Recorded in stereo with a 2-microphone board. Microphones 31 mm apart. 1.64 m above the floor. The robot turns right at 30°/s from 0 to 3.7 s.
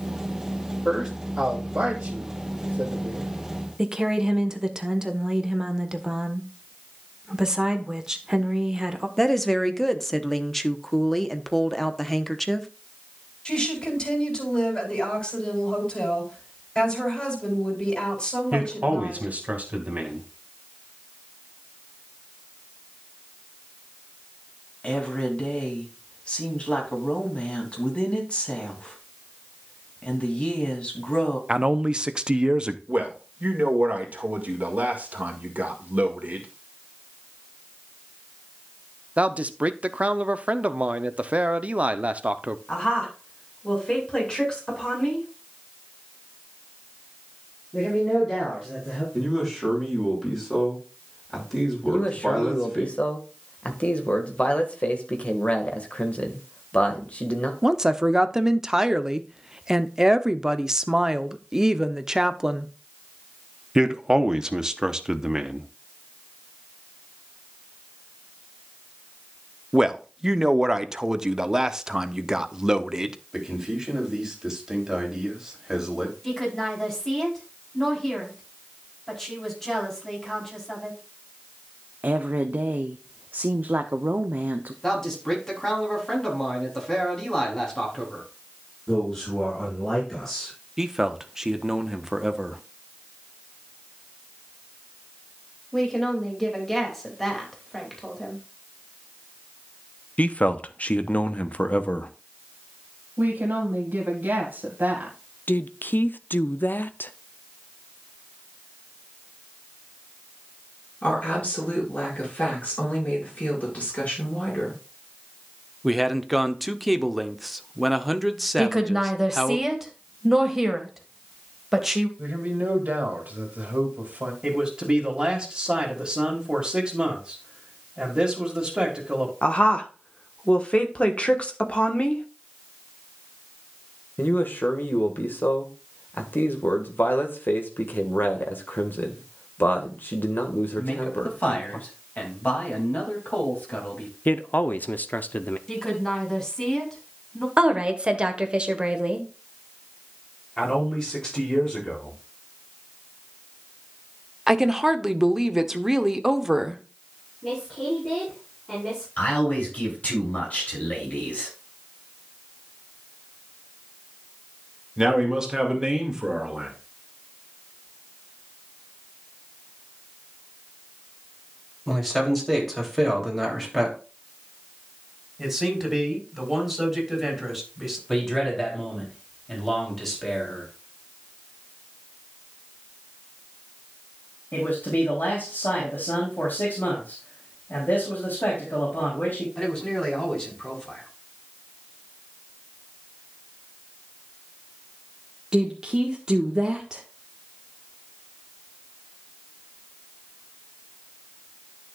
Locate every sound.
0.8 s a man speaking: 15° right (ahead or behind), 2.5 m; by 3.3 s 80° right, 2.5 m
3.8 s a woman speaking: 20° right (ahead or behind), 1.3 m
9.2 s a woman speaking: 5° left (ahead or behind), 0.9 m
13.4 s a woman speaking: 35° left (ahead or behind), 4 m
18.5 s a man speaking: 55° right (ahead or behind), 2.5 m
24.8 s a woman speaking: 35° left (ahead or behind), 3 m
31.5 s a man speaking: 30° right (ahead or behind), 0.6 m
32.9 s a man speaking: 55° right (ahead or behind), 1.9 m
39.2 s a man speaking: 45° right (ahead or behind), 0.6 m
42.7 s a woman speaking: 30° left (ahead or behind), 5.5 m
47.7 s a man speaking: 25° left (ahead or behind), 4.5 m
49.1 s a man speaking: 10° left (ahead or behind), 6 m
51.9 s a man speaking: 40° left (ahead or behind), 1.7 m
57.6 s a woman speaking: 20° right (ahead or behind), 0.7 m
63.8 s a man speaking: 20° right (ahead or behind), 0.8 m
69.7 s a man speaking: 15° right (ahead or behind), 0.7 m
73.3 s a man speaking: 15° right (ahead or behind), 3 m
76.2 s a woman speaking: 10° left (ahead or behind), 4 m
82.0 s a woman speaking: 80° right, 0.6 m
84.8 s a man speaking: 15° left (ahead or behind), 3.5 m
88.9 s a man speaking: 10° left (ahead or behind), 5 m
90.8 s a man speaking: 15° right (ahead or behind), 1.0 m
95.7 s a woman speaking: 5° left (ahead or behind), 2.5 m
100.2 s a man speaking: 45° left (ahead or behind), 0.7 m
103.2 s a woman speaking: 85° right, 2 m
105.5 s a woman speaking: 80° left, 0.6 m
111.0 s a woman speaking: 50° left (ahead or behind), 5.5 m
115.8 s a man speaking: centre (ahead or behind), 0.8 m
118.6 s a woman speaking: 10° right (ahead or behind), 1.7 m
122.2 s a man speaking: 60° right (ahead or behind), 2.5 m
124.4 s a man speaking: 25° right (ahead or behind), 1.9 m
129.4 s a woman speaking: 40° left (ahead or behind), 1.3 m
134.2 s a man speaking: 85° left, 1.7 m
140.8 s a man speaking: 60° left (ahead or behind), 2.5 m
144.2 s a man speaking: 60° left (ahead or behind), 0.7 m
145.7 s a woman speaking: 25° left (ahead or behind), 3 m
147.6 s a woman speaking: 35° right (ahead or behind), 1.3 m
150.6 s a man speaking: 25° left (ahead or behind), 5 m
154.5 s a woman speaking: 15° right (ahead or behind), 0.9 m
157.4 s a woman speaking: 25° left (ahead or behind), 5 m
159.2 s a man speaking: 45° left (ahead or behind), 7.5 m
165.0 s a man speaking: 20° right (ahead or behind), 2 m
171.9 s a man speaking: centre (ahead or behind), 3 m
175.4 s a man speaking: 5° right (ahead or behind), 4.5 m
178.1 s a man speaking: 5° left (ahead or behind), 3.5 m
184.5 s a man speaking: 75° left (ahead or behind), 3.5 m
189.6 s a man speaking: 25° left (ahead or behind), 4.5 m
195.5 s a woman speaking: 25° right (ahead or behind), 1.4 m